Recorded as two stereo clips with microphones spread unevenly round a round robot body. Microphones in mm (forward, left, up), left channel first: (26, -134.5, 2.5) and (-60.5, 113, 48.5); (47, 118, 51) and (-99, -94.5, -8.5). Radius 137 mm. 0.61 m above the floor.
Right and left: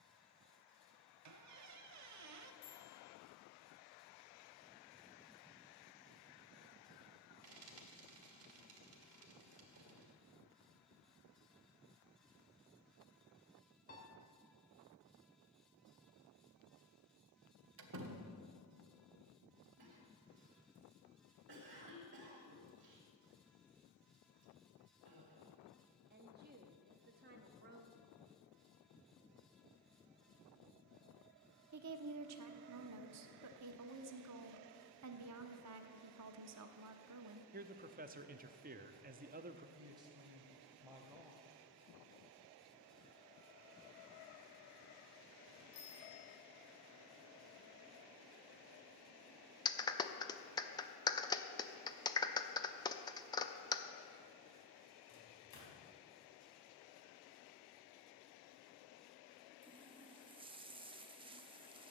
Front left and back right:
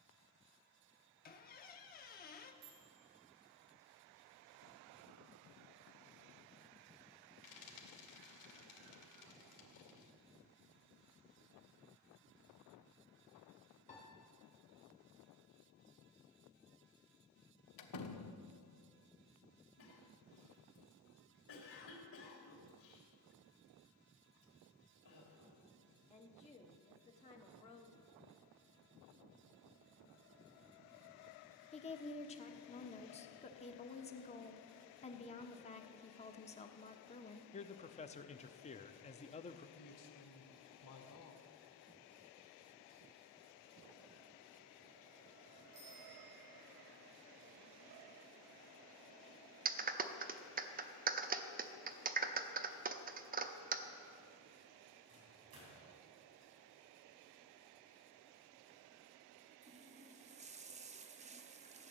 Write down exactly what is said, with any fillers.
He gave neither check nor notes, but paid always in gold, and beyond the fact that he called himself Mark Irwin. Here the professor interfered, as the other... Pro-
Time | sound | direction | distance
1.2 | a squeak | 115° left | 1.0 m
2.6 | a microwave | 125° right | 4 m
7.4 | frying | 70° left | 2.5 m
13.9 | a piano | 15° right | 2 m
17.8 | a door slam | 65° left | 1.3 m
19.8 | a cough | 60° left | 3.5 m
26.1 | a woman speaking | 120° left | 1.1 m
31.7 | a woman speaking | 125° left | 1.1 m
37.5 | a man speaking | 115° left | 0.6 m
39.8 | a man speaking | 30° left | 2 m
45.7 | a bicycle bell | 70° right | 3.5 m
49.6 | a clap | 130° right | 0.8 m
55.1 | a microwave | 90° right | 4 m
59.6 | a running tap | 175° right | 0.7 m